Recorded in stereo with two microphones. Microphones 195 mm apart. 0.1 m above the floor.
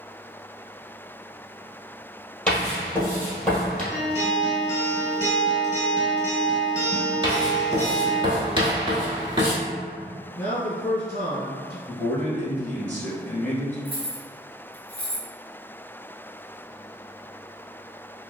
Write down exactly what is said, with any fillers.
Now the first time. Boarded Indians and made it.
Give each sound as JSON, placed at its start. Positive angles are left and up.
{"t": 2.5, "sound": "writing", "side_deg": 5, "distance_m": 1.8}
{"t": 3.9, "sound": "a guitar", "side_deg": 20, "distance_m": 1.8}
{"t": 7.2, "sound": "writing", "side_deg": -25, "distance_m": 1.1}
{"t": 10.3, "sound": "a man speaking", "side_deg": 15, "distance_m": 1.9}
{"t": 11.9, "sound": "a man speaking", "side_deg": 10, "distance_m": 1.7}
{"t": 13.8, "sound": "keys jangling", "side_deg": -30, "distance_m": 1.0}